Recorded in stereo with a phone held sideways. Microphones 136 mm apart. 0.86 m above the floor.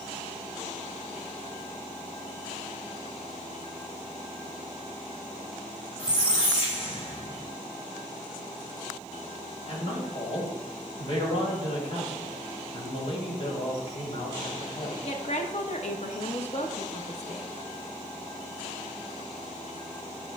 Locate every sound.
6.0 s a squeak: 45° left (ahead or behind), 1.6 m
9.7 s a man speaking: 50° left (ahead or behind), 2.5 m
15.0 s a woman speaking: 55° left (ahead or behind), 0.8 m